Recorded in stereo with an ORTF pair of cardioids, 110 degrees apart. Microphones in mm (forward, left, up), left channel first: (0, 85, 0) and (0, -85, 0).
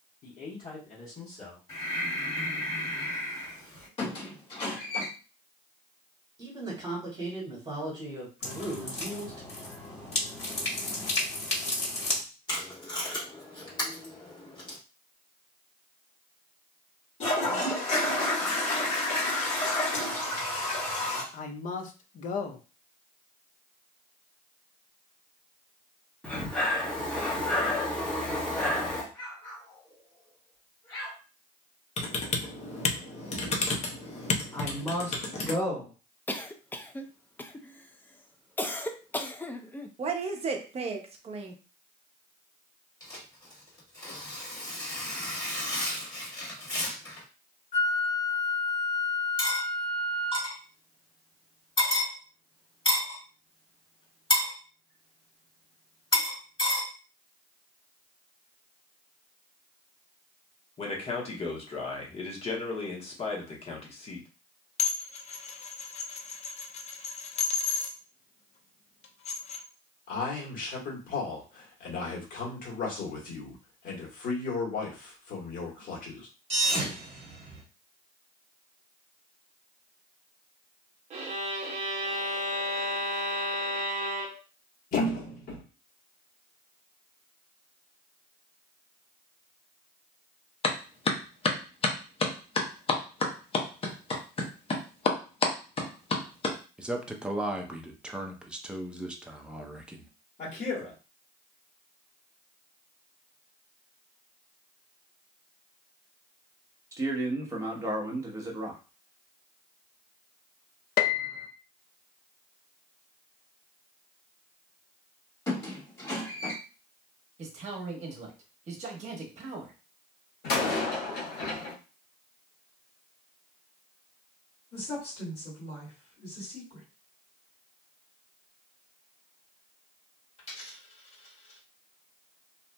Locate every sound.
0.2 s a man speaking: 60° left, 1.0 m; by 1.6 s 40° left, 1.6 m
1.7 s breathing: 25° left, 2 m
4.0 s a squeak: 35° left, 1.9 m
6.4 s a man speaking: 25° right, 1.6 m
8.4 s dripping: 40° left, 1.9 m
12.5 s tape being pulled: 25° left, 1.5 m
17.2 s a toilet flushing: 45° left, 1.7 m
21.3 s a man speaking: 50° left, 0.6 m
26.2 s breathing: 5° left, 1.1 m
29.1 s an explosion: 25° left, 1.6 m
32.0 s typing on a keyboard: 40° left, 0.8 m
34.5 s a man speaking: 15° left, 1.5 m
36.3 s a cough: 10° left, 0.5 m
40.0 s a woman speaking: 40° right, 0.7 m
43.0 s tearing paper: 20° left, 1.8 m
47.7 s a flute: 45° left, 1.7 m
49.4 s cutlery clinking: 30° left, 2.5 m
60.8 s a man speaking: 35° left, 1.2 m
64.8 s dishes clattering: 40° left, 0.5 m
70.1 s a man speaking: 55° left, 1.5 m
76.5 s a thud: 40° right, 1.4 m
81.1 s a violin: 45° right, 0.7 m
84.9 s a thud: 55° left, 1.5 m
90.6 s a clap: 35° left, 0.9 m
96.8 s a man speaking: 5° right, 0.6 m
100.4 s a man speaking: 40° left, 1.8 m
106.9 s a man speaking: 20° right, 1.0 m
111.0 s a piano: 65° left, 0.7 m
115.5 s a squeak: 15° left, 1.8 m
117.4 s a man speaking: 45° right, 1.2 m
120.4 s a door slam: 65° left, 1.5 m
124.7 s a woman speaking: 35° left, 2 m
130.4 s a dropped coin: 40° left, 1.8 m